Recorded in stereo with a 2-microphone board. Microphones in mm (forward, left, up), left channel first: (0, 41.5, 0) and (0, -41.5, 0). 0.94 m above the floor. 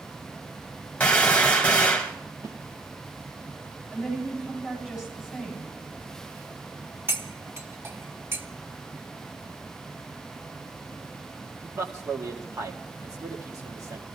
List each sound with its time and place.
1.0 s a gunshot: 15° left (ahead or behind), 1.9 m
2.4 s a snare drum: 40° right (ahead or behind), 4 m
3.9 s a woman speaking: centre (ahead or behind), 8.5 m
7.1 s cutlery clinking: 30° right (ahead or behind), 1.1 m
11.6 s a man speaking: 40° right (ahead or behind), 1.9 m